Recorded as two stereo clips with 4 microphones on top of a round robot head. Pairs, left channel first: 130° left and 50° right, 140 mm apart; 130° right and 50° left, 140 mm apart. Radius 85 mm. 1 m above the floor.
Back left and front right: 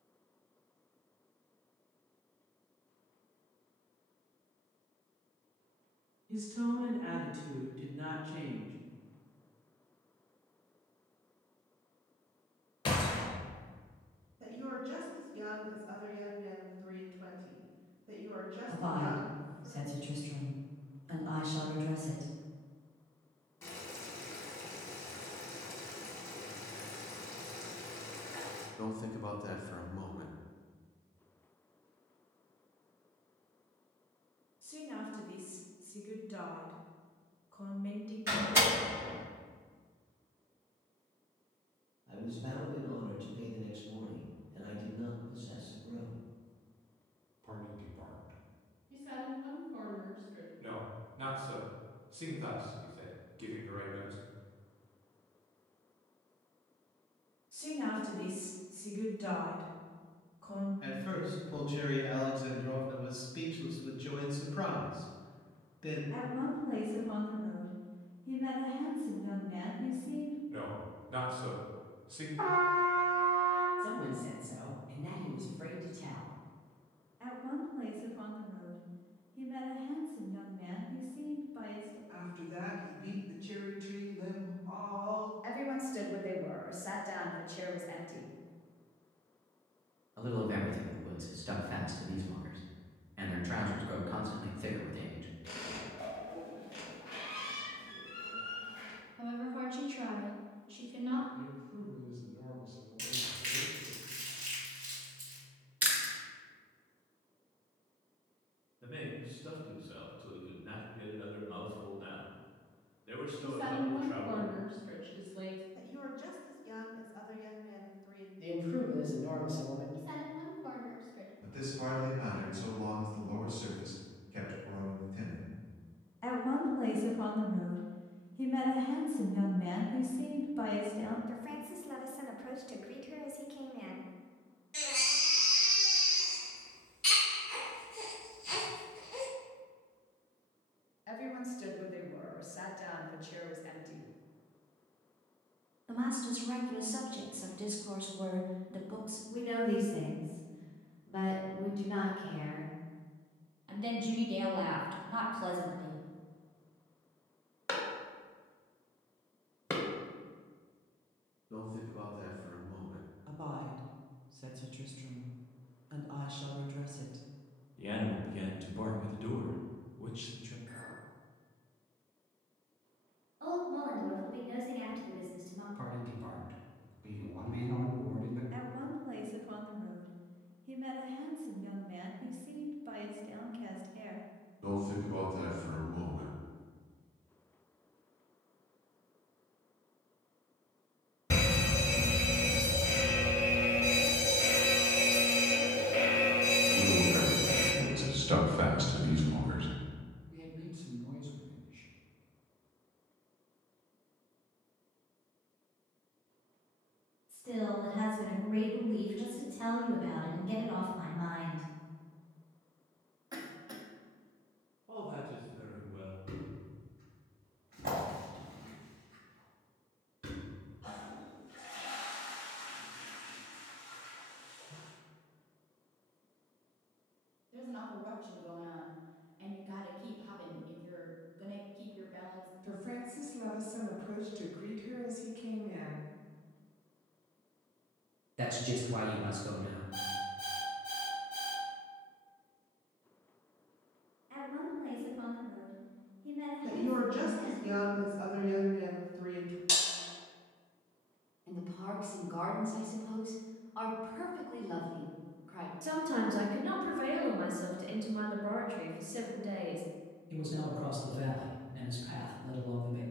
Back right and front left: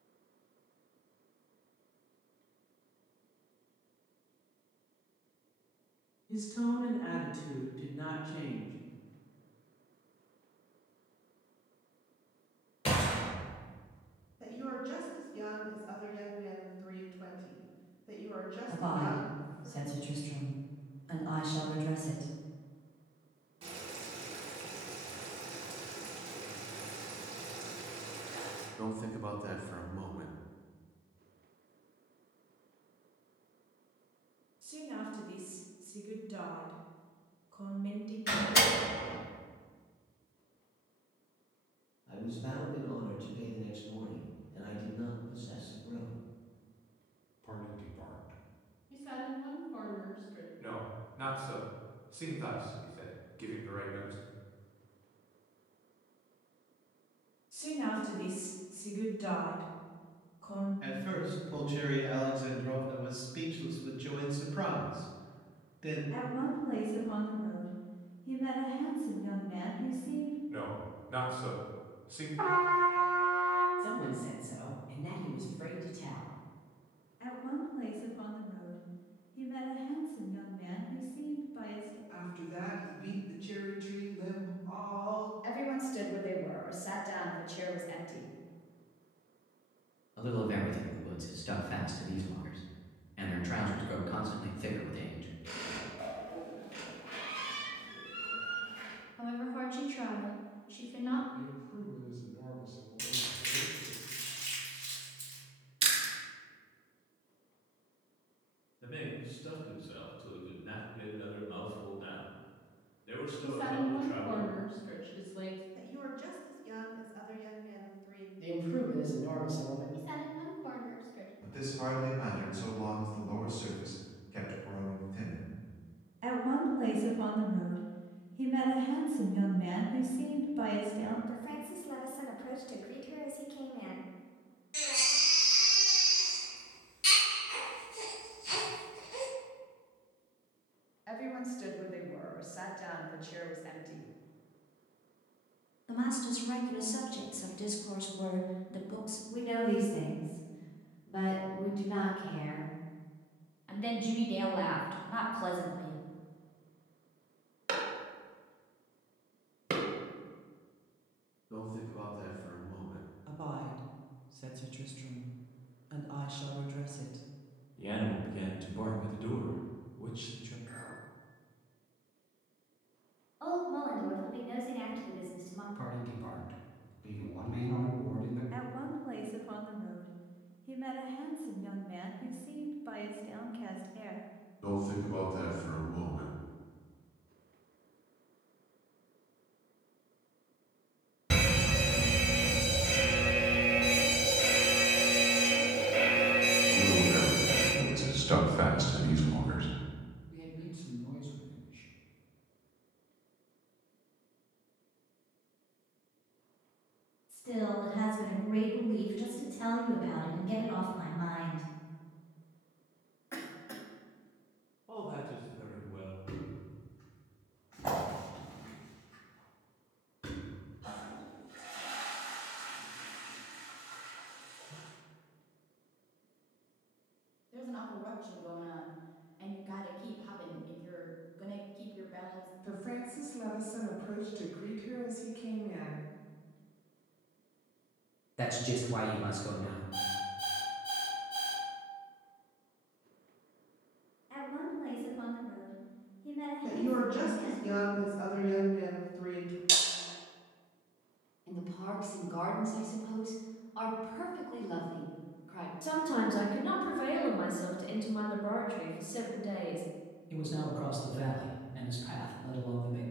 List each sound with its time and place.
6.3 s a woman speaking: 70° right, 1.1 m
12.8 s a gunshot: 175° right, 0.9 m
14.4 s a woman speaking: 35° right, 1.1 m
18.7 s a woman speaking: 80° right, 1.6 m
23.6 s boiling: 70° left, 0.9 m
28.8 s a man speaking: 105° left, 0.5 m
34.6 s a woman speaking: 60° left, 0.8 m
38.3 s a door slam: 120° right, 1.8 m
42.1 s a man speaking: 105° right, 1.0 m
47.4 s a man speaking: 110° right, 1.5 m
48.9 s a woman speaking: 55° right, 1.8 m
50.6 s a man speaking: 25° right, 1.2 m
57.5 s a woman speaking: 150° right, 1.9 m
60.8 s a man speaking: 125° left, 0.9 m
66.1 s a woman speaking: 175° right, 1.8 m
70.5 s a man speaking: 25° right, 1.0 m
72.4 s a trumpet: 5° right, 0.6 m
73.8 s a woman speaking: 135° right, 1.2 m
77.2 s a woman speaking: 125° right, 0.9 m
82.1 s a woman speaking: 115° right, 1.9 m
85.4 s a woman speaking: 155° right, 0.8 m
90.2 s a man speaking: 120° right, 0.9 m
95.4 s a squeak: 170° right, 1.4 m
99.2 s a woman speaking: 65° right, 0.8 m
101.3 s a man speaking: 35° right, 1.2 m
103.0 s crumpling: 55° right, 1.4 m
105.8 s chewing: 25° left, 0.7 m
108.8 s a man speaking: 130° right, 1.2 m
113.4 s a woman speaking: 95° right, 1.1 m
115.8 s a woman speaking: 70° left, 0.6 m
118.4 s a man speaking: 175° right, 1.6 m
119.9 s a woman speaking: 100° right, 0.9 m
121.4 s a man speaking: 65° right, 1.7 m
126.2 s a woman speaking: 60° left, 0.9 m
131.3 s a woman speaking: 130° right, 0.7 m
134.7 s a baby crying: 145° right, 0.8 m
141.1 s a woman speaking: 145° left, 0.7 m
145.9 s a woman speaking: 125° right, 0.6 m
149.3 s a woman speaking: straight behind, 0.6 m
153.7 s a woman speaking: 60° right, 0.7 m
157.7 s a clap: 60° left, 0.7 m
161.5 s a man speaking: 170° left, 1.1 m
163.3 s a woman speaking: straight ahead, 0.6 m
167.8 s a man speaking: 170° left, 0.6 m
170.7 s a clink: 45° right, 1.2 m
173.4 s a woman speaking: 50° right, 1.5 m
175.8 s a man speaking: 115° right, 1.2 m
178.5 s a woman speaking: 30° right, 0.6 m
184.6 s a man speaking: 90° right, 1.6 m
191.3 s a fire alarm: 145° left, 1.4 m
196.7 s a man speaking: 10° right, 0.8 m
200.3 s a man speaking: 90° right, 1.3 m
207.3 s a woman speaking: 150° right, 1.0 m
213.3 s a cough: 75° right, 0.6 m
214.9 s a man speaking: 30° right, 0.6 m
216.3 s a thud: 65° right, 1.7 m
220.8 s a toilet flushing: 60° left, 1.1 m
227.5 s a woman speaking: 50° right, 1.2 m
232.6 s a woman speaking: 55° right, 1.4 m
238.4 s a man speaking: 60° right, 0.5 m
239.9 s an alarm clock: straight behind, 1.8 m
244.3 s a woman speaking: 80° right, 1.4 m
246.6 s a woman speaking: 50° right, 1.1 m
249.7 s breaking glass: 55° left, 1.2 m
251.5 s a woman speaking: 155° right, 1.0 m
255.8 s a woman speaking: 75° right, 0.8 m
260.3 s a man speaking: 55° right, 1.7 m